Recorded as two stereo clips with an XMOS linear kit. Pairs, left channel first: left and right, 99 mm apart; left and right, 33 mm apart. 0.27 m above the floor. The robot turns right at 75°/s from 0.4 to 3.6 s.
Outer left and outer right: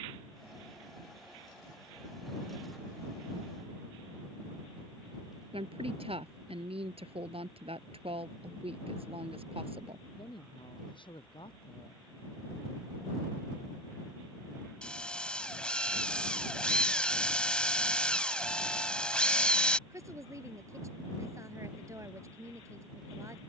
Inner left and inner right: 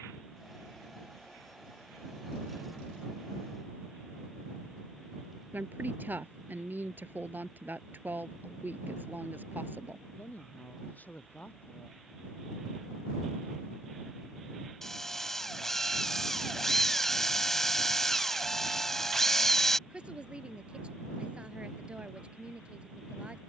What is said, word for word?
So I'm pretty tough and mean to hold on to that twelve a week as long as possible. Anyhow, so the doctor. Crystal was leaving the kitchen. I saw her at the door, which communicated with the lodge.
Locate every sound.
5.5 s a woman speaking: 70° right (ahead or behind)
10.1 s a woman speaking: 55° left (ahead or behind)
14.8 s a drill: 10° left (ahead or behind)
19.9 s a woman speaking: 30° right (ahead or behind)